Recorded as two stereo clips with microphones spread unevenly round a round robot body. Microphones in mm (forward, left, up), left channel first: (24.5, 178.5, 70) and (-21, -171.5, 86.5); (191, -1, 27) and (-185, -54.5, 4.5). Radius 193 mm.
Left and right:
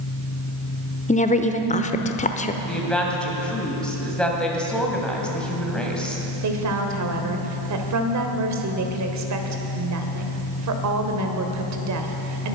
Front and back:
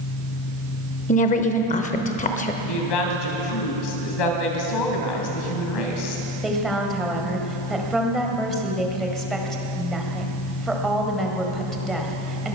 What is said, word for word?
He never even offered to touch her. The advantage of crews is that they disorganize the human race. They found, however, that from that mercy they could expect nothing, for all the men were put to death, and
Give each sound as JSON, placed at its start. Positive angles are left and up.
{"t": 1.1, "sound": "a woman speaking", "azimuth_deg": 55, "distance_m": 1.0}
{"t": 2.6, "sound": "a woman speaking", "azimuth_deg": -5, "distance_m": 2.5}
{"t": 6.4, "sound": "a woman speaking", "azimuth_deg": -85, "distance_m": 1.7}